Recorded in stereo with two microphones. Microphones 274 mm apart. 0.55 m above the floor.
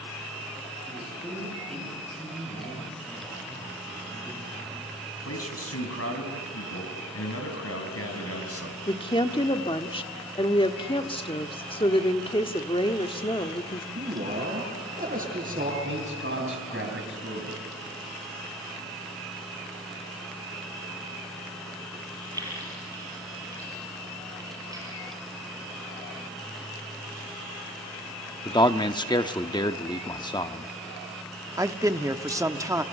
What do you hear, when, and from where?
0.9 s a man speaking: centre (ahead or behind), 9.5 m; by 4.9 s 5° left (ahead or behind), 13.5 m
5.2 s a man speaking: 65° left (ahead or behind), 3.5 m
8.9 s a woman speaking: 20° left (ahead or behind), 1.1 m
13.9 s a man speaking: 30° right (ahead or behind), 8.5 m
15.8 s a man speaking: 50° right (ahead or behind), 5 m
22.3 s keys jangling: 15° right (ahead or behind), 9 m
28.4 s a man speaking: 15° left (ahead or behind), 0.6 m
31.6 s a man speaking: 10° right (ahead or behind), 0.8 m